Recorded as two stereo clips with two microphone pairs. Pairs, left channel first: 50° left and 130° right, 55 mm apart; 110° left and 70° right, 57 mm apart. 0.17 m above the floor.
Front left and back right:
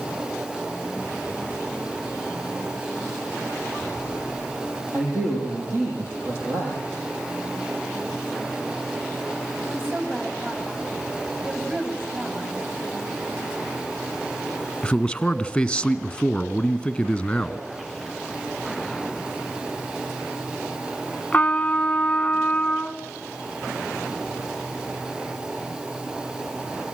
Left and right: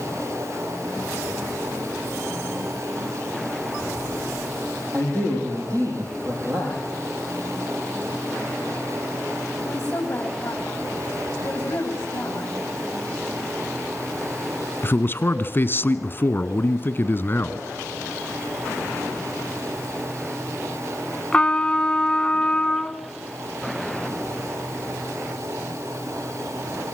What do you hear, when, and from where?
4.9 s a man speaking: 90° right, 6 m
9.6 s a woman speaking: 170° left, 7.5 m
14.8 s a man speaking: 125° left, 1.4 m
21.3 s a trumpet: 65° left, 1.3 m